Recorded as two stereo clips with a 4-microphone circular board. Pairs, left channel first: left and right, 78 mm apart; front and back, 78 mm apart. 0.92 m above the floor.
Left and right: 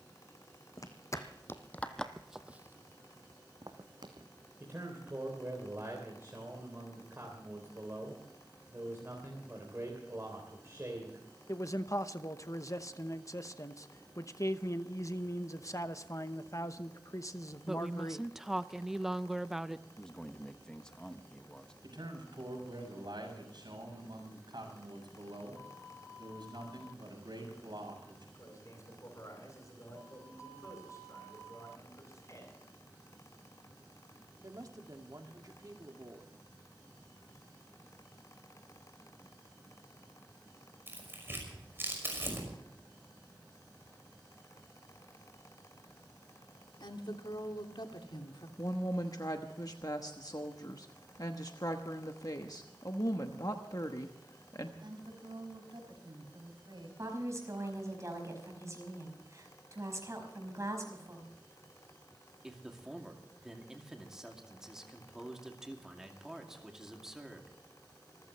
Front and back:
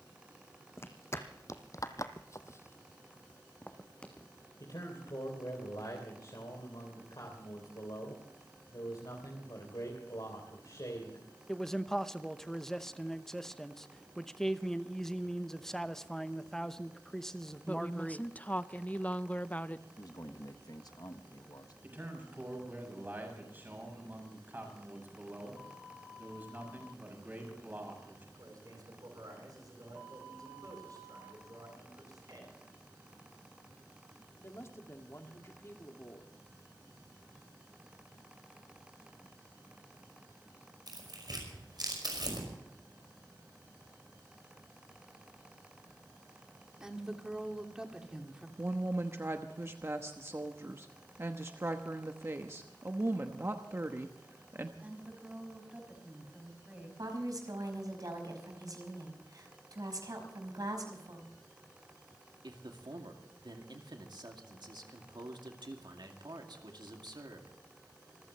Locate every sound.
0.8 s footsteps: 55° left, 2.0 m; by 4.3 s 80° right, 2.5 m
4.6 s a man speaking: 30° right, 3 m
11.5 s a man speaking: 85° left, 0.8 m
17.7 s a woman speaking: 15° right, 0.5 m
20.0 s a man speaking: 10° left, 1.3 m
21.8 s a man speaking: 115° right, 7 m
28.4 s a man speaking: 140° left, 9.5 m
34.4 s a woman speaking: 50° right, 2 m
40.9 s tearing paper: 150° right, 5.5 m
46.8 s a woman speaking: 100° left, 2.5 m
48.6 s a woman speaking: 125° left, 1.0 m
54.8 s a woman speaking: 110° right, 6 m
57.0 s a woman speaking: 140° right, 5 m
62.4 s a man speaking: 170° right, 2.5 m